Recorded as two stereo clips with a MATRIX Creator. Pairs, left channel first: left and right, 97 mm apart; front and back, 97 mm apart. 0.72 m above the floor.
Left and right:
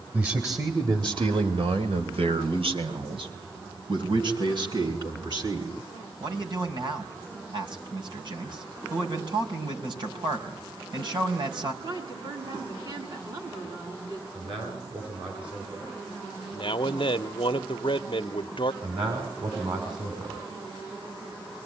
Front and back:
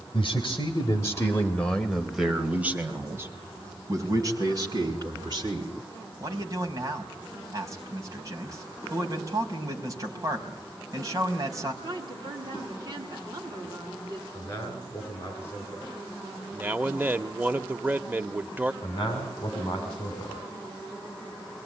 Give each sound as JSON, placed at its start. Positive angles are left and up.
{"t": 0.1, "sound": "a man speaking", "azimuth_deg": -30, "distance_m": 3.0}
{"t": 6.2, "sound": "a man speaking", "azimuth_deg": -125, "distance_m": 4.5}
{"t": 11.8, "sound": "a woman speaking", "azimuth_deg": -130, "distance_m": 7.5}
{"t": 14.3, "sound": "a man speaking", "azimuth_deg": -60, "distance_m": 9.5}
{"t": 16.5, "sound": "a man speaking", "azimuth_deg": 110, "distance_m": 1.1}
{"t": 18.8, "sound": "a man speaking", "azimuth_deg": -55, "distance_m": 4.5}